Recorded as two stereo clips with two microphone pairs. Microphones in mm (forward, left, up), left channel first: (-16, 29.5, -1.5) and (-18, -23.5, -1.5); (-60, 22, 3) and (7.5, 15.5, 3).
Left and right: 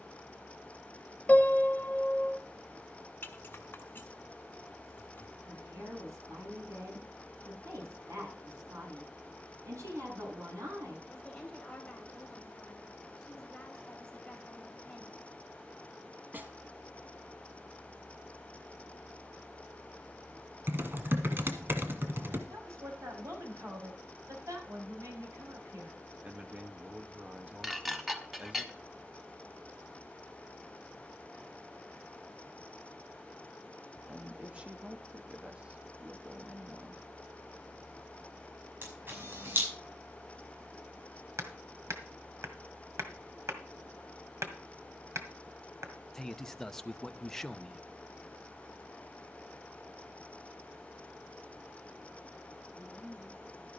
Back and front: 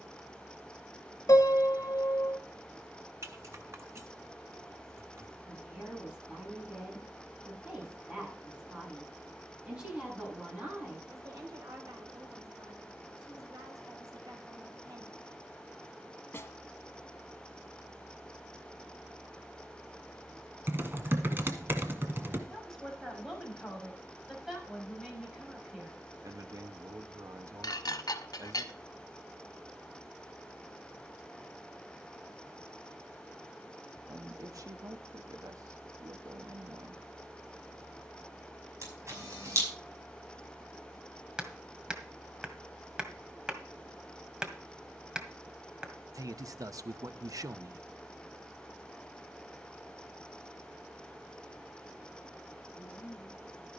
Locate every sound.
1.3 s a piano: 150° left, 1.0 m
3.2 s a rattle: 40° left, 1.7 m
5.5 s a woman speaking: 80° right, 9.5 m
11.1 s a woman speaking: 10° left, 4 m
16.3 s a snare drum: 140° right, 1.5 m
20.7 s typing on a keyboard: 55° right, 1.5 m
22.5 s a woman speaking: 95° right, 5.5 m
26.2 s a man speaking: 30° right, 1.0 m
27.6 s dishes clattering: straight behind, 1.1 m
34.1 s a woman speaking: 25° right, 1.3 m
38.8 s a camera shutter: 45° right, 5.5 m
41.4 s hammering: 85° right, 1.6 m
46.1 s a man speaking: 5° left, 0.7 m
52.8 s a woman speaking: 175° left, 1.6 m